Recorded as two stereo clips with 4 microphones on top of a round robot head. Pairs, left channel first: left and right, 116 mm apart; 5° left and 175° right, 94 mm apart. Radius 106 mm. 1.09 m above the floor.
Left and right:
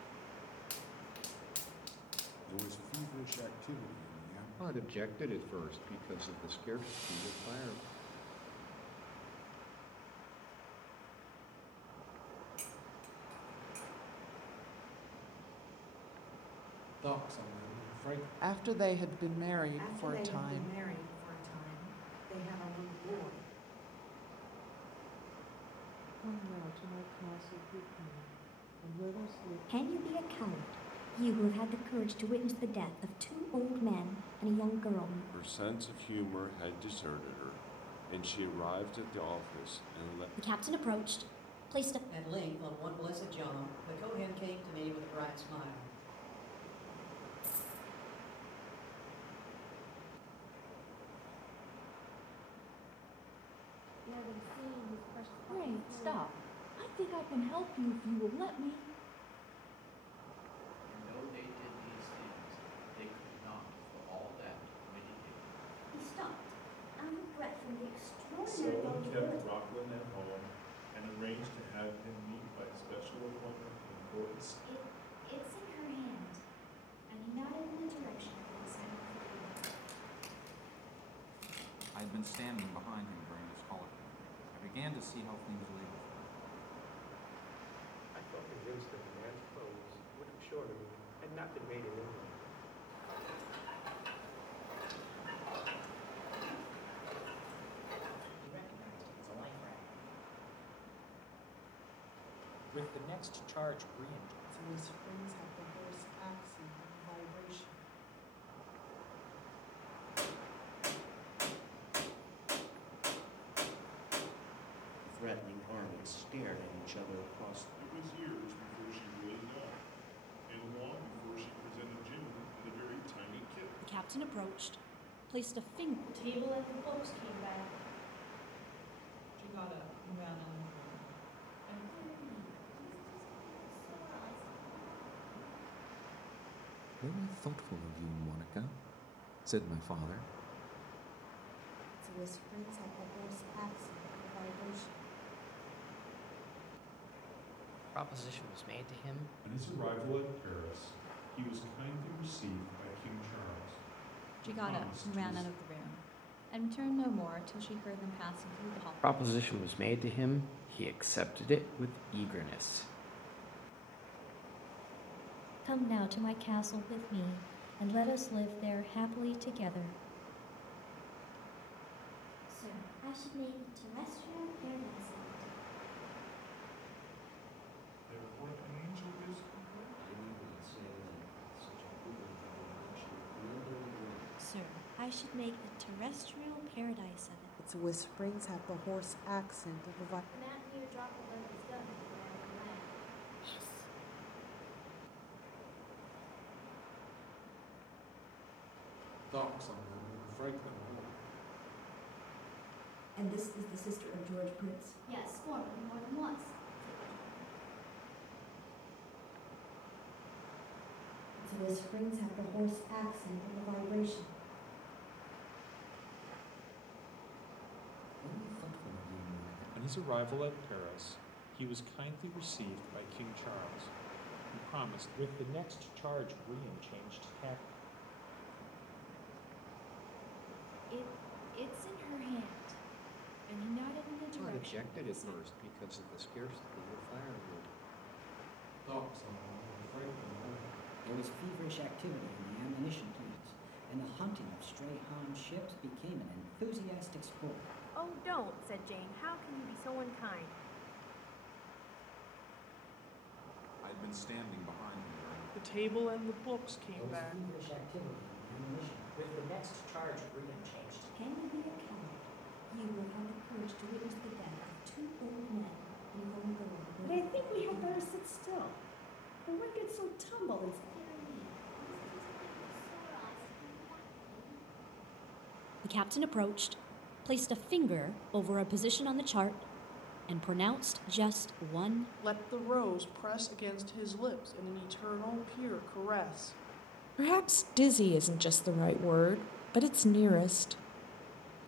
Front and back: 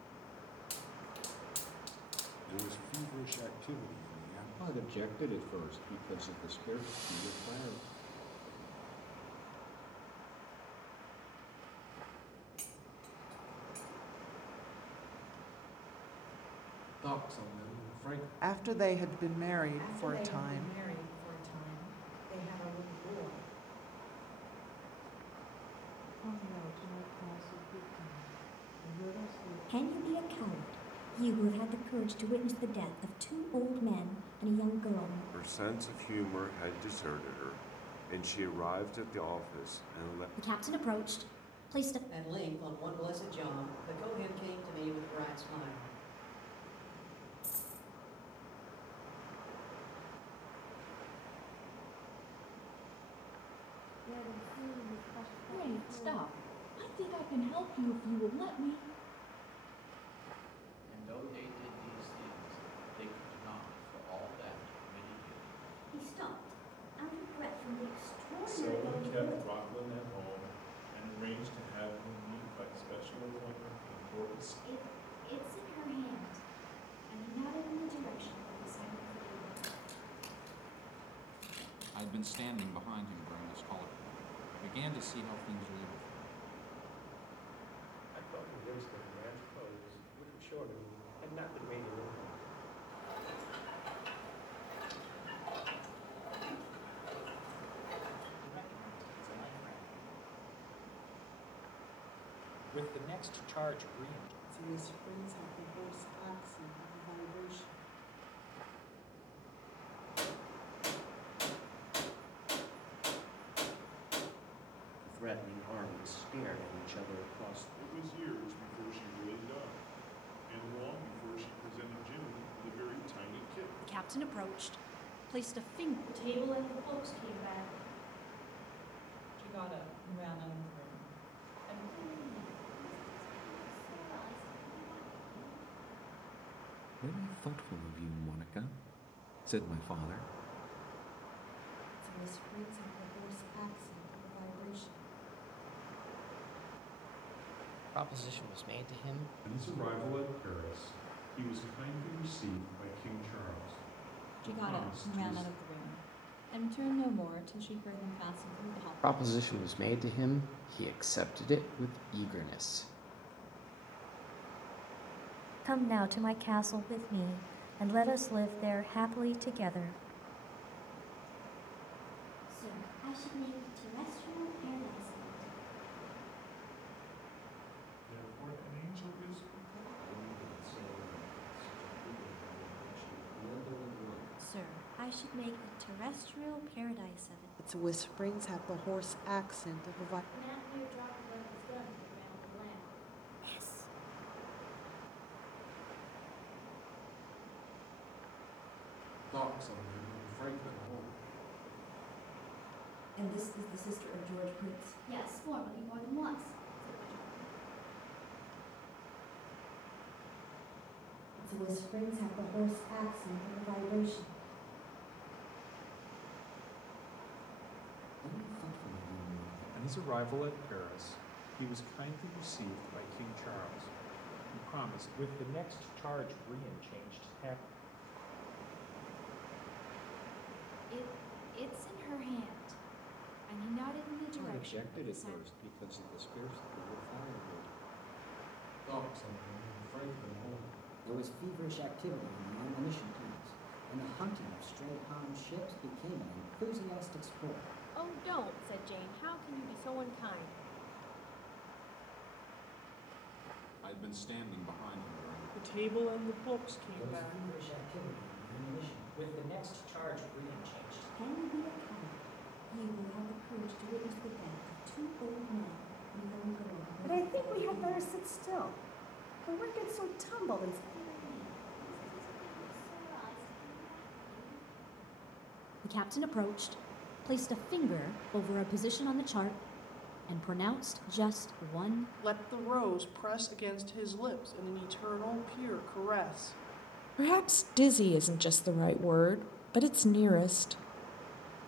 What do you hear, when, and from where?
0.7 s a pop: 10° left, 2 m
2.5 s a man speaking: 35° left, 1.3 m
4.6 s a man speaking: 10° right, 1.3 m
6.8 s breathing: 120° right, 3.5 m
12.6 s cutlery clinking: 80° right, 2.0 m
17.0 s a man speaking: 75° right, 2.5 m
18.4 s a woman speaking: 125° right, 0.7 m
19.8 s a woman speaking: 20° right, 4.5 m
26.2 s a woman speaking: 40° right, 1.1 m
29.7 s a woman speaking: 10° left, 1.1 m
35.3 s a man speaking: 55° left, 0.9 m
40.4 s a woman speaking: 45° right, 1.4 m
42.1 s a man speaking: 45° right, 5 m
47.4 s a dropped coin: 10° right, 2.5 m
54.1 s a woman speaking: 40° right, 1.1 m
55.5 s a woman speaking: 15° right, 1.0 m
60.9 s a man speaking: 75° right, 5 m
65.9 s a woman speaking: 55° right, 8 m
68.5 s a man speaking: 65° right, 6.5 m
74.6 s a woman speaking: 25° right, 9 m
79.6 s a crack: 20° right, 6.5 m
81.9 s a man speaking: 160° right, 1.1 m
88.1 s a man speaking: 10° right, 3.5 m
92.9 s dishes clattering: 35° right, 4 m
98.4 s a man speaking: 25° right, 6.5 m
102.7 s a man speaking: 40° left, 1.3 m
104.4 s a woman speaking: 5° right, 3 m
110.2 s a gunshot: 20° right, 2.5 m
115.0 s a man speaking: 95° right, 1.7 m
117.8 s a man speaking: 90° right, 2.5 m
123.8 s a woman speaking: 85° right, 0.9 m
126.1 s a woman speaking: 55° right, 5.5 m
129.4 s a woman speaking: 70° right, 5.5 m
131.9 s a woman speaking: 25° right, 6 m
137.0 s a man speaking: 55° right, 0.7 m
141.9 s a woman speaking: 25° right, 1.7 m
147.9 s a man speaking: 175° right, 0.8 m
149.4 s a man speaking: 75° right, 3 m
154.4 s a woman speaking: 5° left, 1.3 m
159.0 s a man speaking: 25° left, 0.7 m
165.7 s a woman speaking: 120° left, 0.7 m
172.5 s a woman speaking: 30° right, 3 m
178.0 s a man speaking: 75° right, 5.5 m
180.0 s a man speaking: 105° right, 4 m
184.4 s a woman speaking: 105° right, 0.9 m
187.6 s a woman speaking: 80° left, 0.6 m
190.3 s a woman speaking: 30° right, 5 m
193.4 s whispering: 130° left, 0.8 m
199.3 s a man speaking: 60° right, 3 m
203.2 s a woman speaking: 45° right, 9 m
205.1 s a woman speaking: 55° right, 8 m
211.4 s a woman speaking: 105° right, 2 m
218.2 s a man speaking: 35° right, 3 m
219.8 s a man speaking: 50° right, 1.3 m
225.2 s a man speaking: 65° right, 0.8 m
230.9 s a woman speaking: 85° right, 1.9 m
234.4 s a man speaking: straight ahead, 1.5 m
238.8 s a man speaking: 55° right, 6 m
241.1 s a man speaking: 115° right, 1.1 m
247.9 s a woman speaking: 25° left, 1.0 m
253.8 s a man speaking: 25° right, 2 m
255.6 s a woman speaking: 5° left, 1.7 m
256.9 s a man speaking: 30° right, 4.5 m
259.1 s a man speaking: 25° right, 3.5 m
261.1 s a woman speaking: 65° right, 1.8 m
267.0 s a woman speaking: 65° left, 1.5 m
270.9 s a woman speaking: 50° right, 7 m
275.8 s a woman speaking: 50° right, 0.5 m
282.2 s a woman speaking: 40° left, 1.1 m
287.2 s a woman speaking: 40° left, 0.5 m